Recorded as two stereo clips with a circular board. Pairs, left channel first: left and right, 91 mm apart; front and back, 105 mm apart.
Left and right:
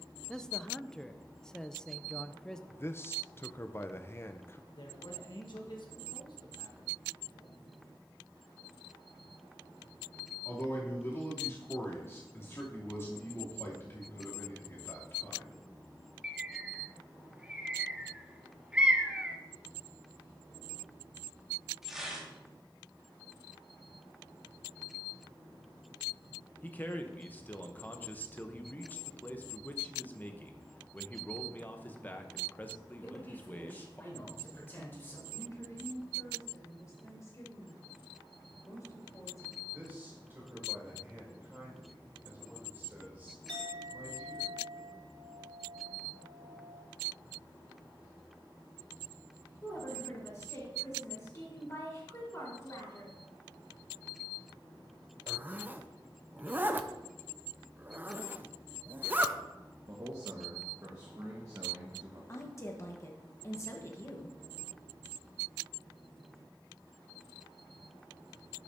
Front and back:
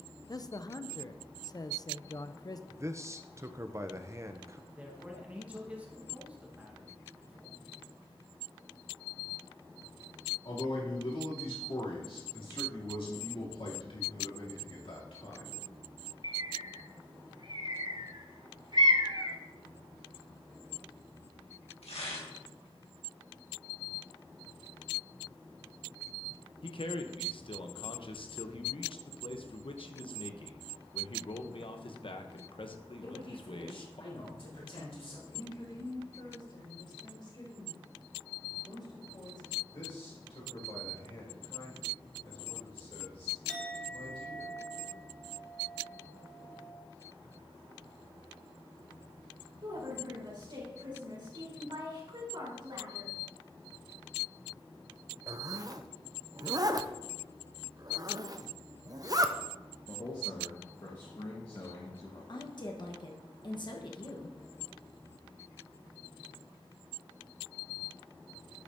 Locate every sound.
0.3 s a man speaking: 10° left, 0.5 m
2.7 s a man speaking: 135° left, 0.6 m
4.7 s a man speaking: 105° left, 1.4 m
10.4 s a man speaking: 30° left, 3 m
16.2 s a bird: 165° right, 0.7 m
21.8 s tearing paper: 5° right, 2.0 m
26.6 s a man speaking: 20° left, 0.9 m
33.0 s a man speaking: 25° left, 3.5 m
35.3 s a woman speaking: 40° left, 3.5 m
39.6 s a man speaking: 25° right, 3.5 m
43.5 s a clink: 80° right, 2 m
49.6 s a woman speaking: 145° left, 4.5 m
55.3 s a zipper: 150° right, 0.5 m
59.9 s a man speaking: 40° right, 1.6 m
62.3 s a woman speaking: 35° left, 1.2 m